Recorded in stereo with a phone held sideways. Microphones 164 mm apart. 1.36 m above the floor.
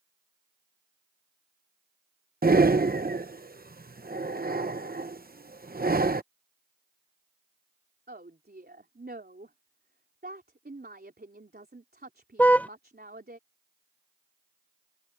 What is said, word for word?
Oh dear, no. That, in my opinion, doesn't touch people much nowadays.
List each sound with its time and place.
2.4 s breathing: 65° right (ahead or behind)
8.1 s a woman speaking: 75° right (ahead or behind)
12.4 s a car horn: 10° left (ahead or behind)